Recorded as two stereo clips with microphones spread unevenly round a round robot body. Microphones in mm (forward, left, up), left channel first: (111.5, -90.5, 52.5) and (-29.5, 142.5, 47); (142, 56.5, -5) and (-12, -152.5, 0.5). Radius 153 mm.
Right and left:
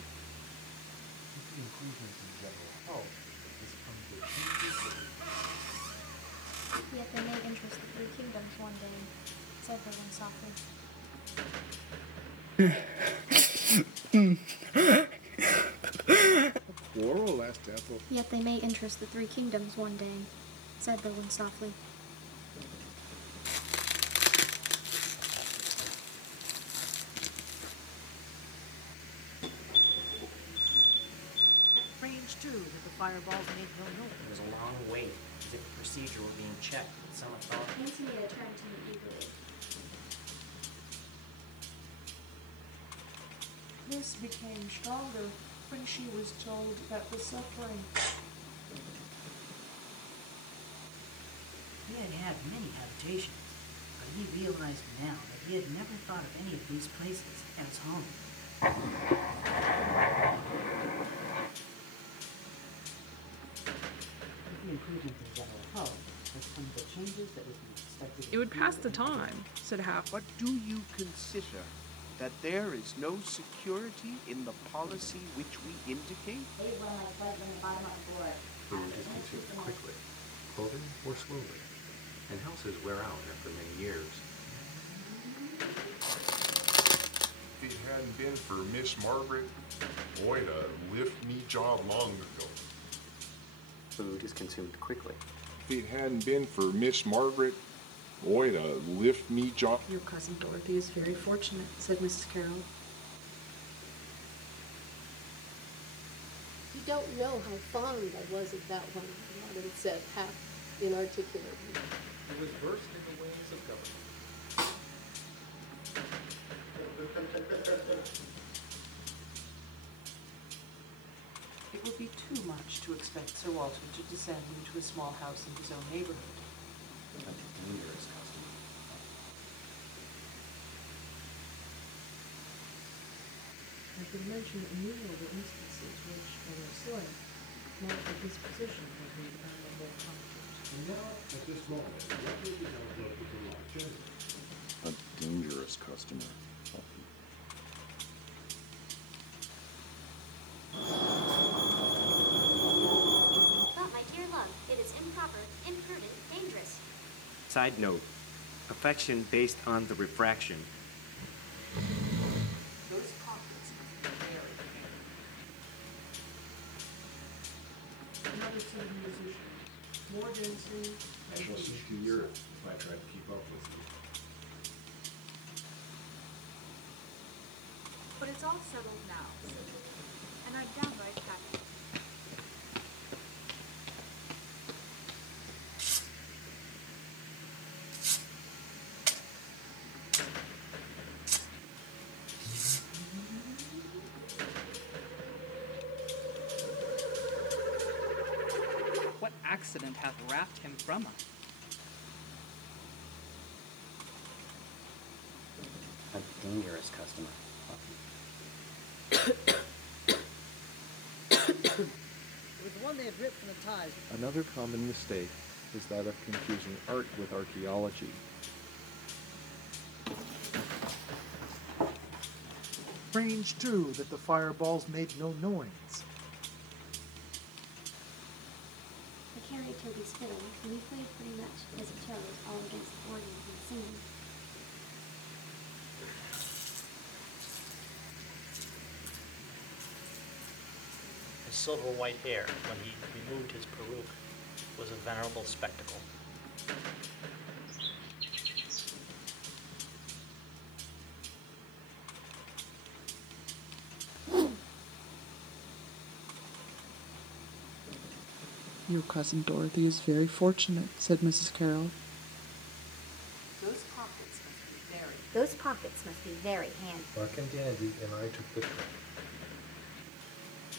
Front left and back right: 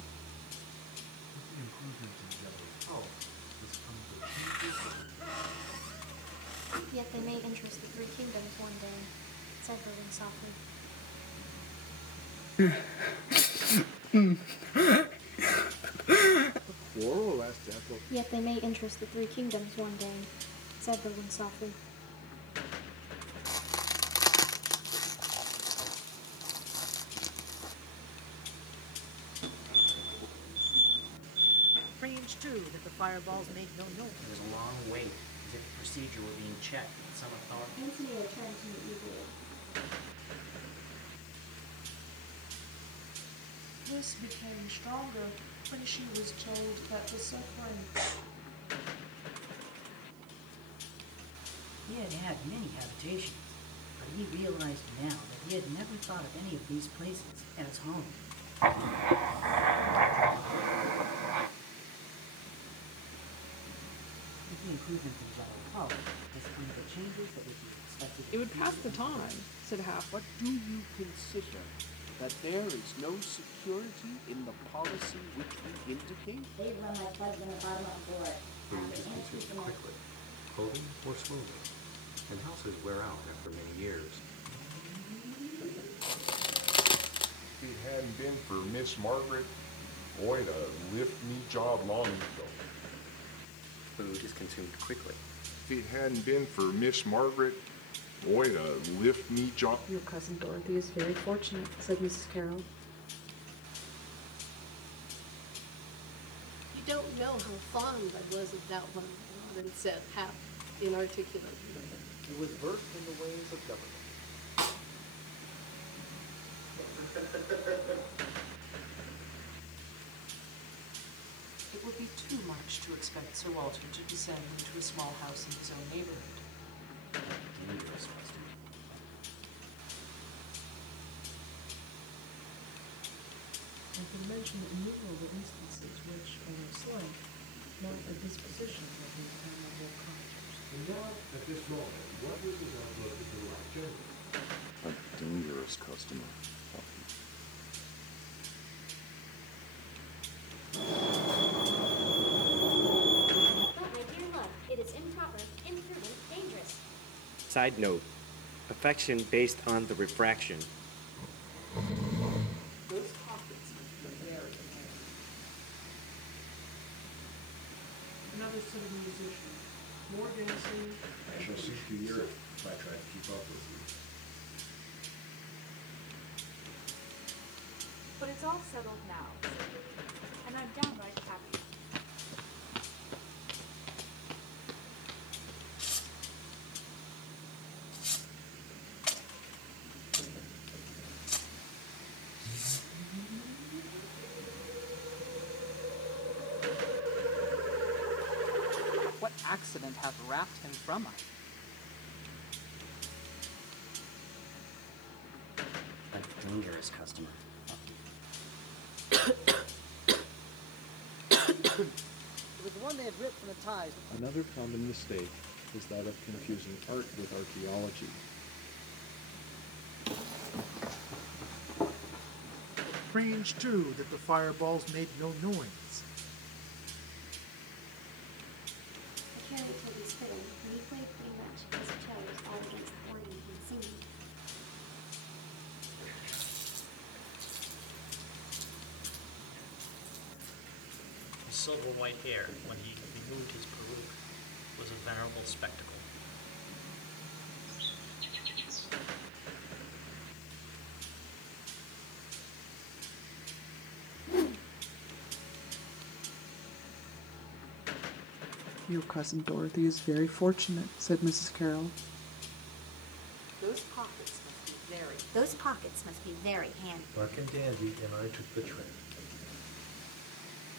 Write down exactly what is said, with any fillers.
The improvement in general health is coming to a Yet they may interest the three kingdoms one day, said Berlin softly. Whoa, that's Ethel. Yet they may interest the three kingdoms one day, said Berlin softly. Range two, that the fireballs made no noise. There was a long wait, as if the procedure were being checked with some authority. Anthea turned to me eagerly. This became stronger when she was told that the suffering He had had many habitations, but he realized now that he had never thought of any of these places as home. With the improvement in general health, there's some of the changes that would be expected. It would pass the time, said Hap. But do you consider that there is no security in the policy which we indicate? They run like bugs on the bottom of the board. The routes consume quickly, clothing or slowly, and houses wear out after many years. If it hadn't been for Miss Margaret, boy, the lift me job long ago. Food is consumed quickly. If it hadn't been for Miss Margaret, boy, to lift me job. Your cousin Dorothy is very fortunate, said Missus Carroll. You don't know how fond I was of that one, Robin said, half inarticulately. He was versed in the ways of government. It would be too much to expect Sir Walter to descend into a small house in his own neighborhood. Years, I could mention innumerable instances which, although slight, mark the disposition of the admirable characters. And now, at this moment, what would the outlook of the right general? A dangerous customer. Oh, my dear love, it is improper, imprudent, dangerous. Side note, affection based on the refraction. Those pockets must be very clear. Another set of musicians, more dancing. I shall seek the earth if I try to keep up with you. But it's all settled now, and I'm downright happy. What accident hath rapt him from us? A dangerous customer. It was the one they had ripped from the ties. Another common mistake is that of confusing art with archaeology. Range two, that the fireballs made no noise. The carrier Toby's fiddle, meekly pretty much as it chose, all against the organ he had seen. His silver white hair, when he removed his peruke, was a venerable spectacle. Your cousin Dorothy is very fortunate, said Missus Carroll. Those pockets must be very... Those pockets must be very handy. Buck and Dandy and I took the train.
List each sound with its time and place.
1.3 s a man speaking: 170° right, 4.5 m
4.2 s a cupboard door: 140° left, 3 m
6.9 s a woman speaking: 125° right, 4.5 m
12.6 s crying: 80° left, 0.7 m
16.7 s a man speaking: 165° left, 0.9 m
18.1 s a woman speaking: 110° left, 1.5 m
23.4 s a crack: 20° right, 0.9 m
29.4 s a fire alarm: 115° right, 4.5 m
32.0 s a man speaking: 85° right, 1.2 m
34.2 s a man speaking: 175° left, 4 m
37.8 s a woman speaking: 150° left, 10 m
43.9 s a woman speaking: 155° right, 6 m
47.9 s tearing paper: 150° left, 5.5 m
51.9 s a man speaking: 170° left, 4 m
58.6 s writing: 125° right, 1.0 m
64.5 s a man speaking: 130° right, 3.5 m
68.3 s a woman speaking: 110° left, 0.8 m
70.1 s a man speaking: 30° left, 0.9 m
76.6 s a woman speaking: 165° left, 6.5 m
78.7 s a man speaking: 145° right, 6.5 m
84.5 s a whoosh: 165° left, 7.5 m
86.0 s a crack: 5° left, 0.8 m
87.5 s a man speaking: 130° left, 2.5 m
94.0 s a man speaking: 15° left, 1.7 m
95.6 s a man speaking: 60° left, 1.2 m
99.9 s a woman speaking: 150° left, 2.5 m
106.7 s a woman speaking: 165° right, 2 m
112.3 s a man speaking: 160° left, 2.5 m
114.6 s a snare drum: 160° right, 4.5 m
116.8 s laughter: 120° right, 7.5 m
121.7 s a woman speaking: 155° right, 4.5 m
127.2 s a man speaking: 150° right, 6 m
134.0 s a woman speaking: 140° right, 8.5 m
140.7 s a man speaking: 175° right, 7.5 m
144.8 s a man speaking: 15° right, 1.2 m
150.7 s a fire alarm: 170° left, 8.5 m
153.8 s a woman speaking: 125° left, 2.5 m
157.5 s a man speaking: 75° right, 1.1 m
161.2 s snoring: 150° left, 2 m
162.9 s a woman speaking: 150° left, 6 m
168.3 s a woman speaking: 175° left, 6 m
171.3 s a man speaking: 175° left, 8 m
178.2 s a woman speaking: 170° left, 2.5 m
180.8 s running footsteps: 155° right, 0.8 m; by 185.6 s 175° left, 5.5 m
185.8 s tearing paper: 140° left, 3 m
192.4 s a whoosh: 175° right, 1.8 m
199.2 s a man speaking: 15° right, 1.1 m
206.1 s a man speaking: 155° right, 2 m
209.1 s a cough: 105° right, 1.2 m
212.6 s a man speaking: 55° right, 1.0 m
214.1 s a man speaking: 45° left, 0.7 m
220.1 s running footsteps: 140° right, 0.5 m; by 223.0 s 135° left, 2.5 m
223.1 s a man speaking: 165° right, 0.9 m
229.3 s a woman speaking: 150° right, 7 m
236.0 s a running tap: 160° right, 7.5 m
241.5 s a man speaking: 30° left, 2 m
247.7 s a bird: 175° left, 2.5 m
254.3 s a whoosh: 60° left, 0.7 m
258.9 s a woman speaking: 105° left, 0.8 m
263.6 s a woman speaking: 95° right, 3.5 m
265.3 s a woman speaking: 155° right, 1.8 m
267.1 s a man speaking: 150° right, 2 m